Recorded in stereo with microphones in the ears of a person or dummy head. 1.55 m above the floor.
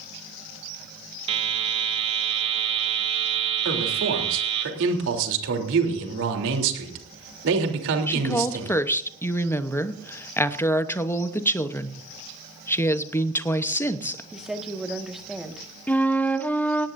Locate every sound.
1.3 s a buzzer: 30° right (ahead or behind), 3 m
3.6 s a man speaking: 70° right (ahead or behind), 3.5 m
8.1 s a woman speaking: 10° left (ahead or behind), 1.0 m
14.3 s a woman speaking: 5° right (ahead or behind), 1.7 m
15.9 s a flute: 10° left (ahead or behind), 0.8 m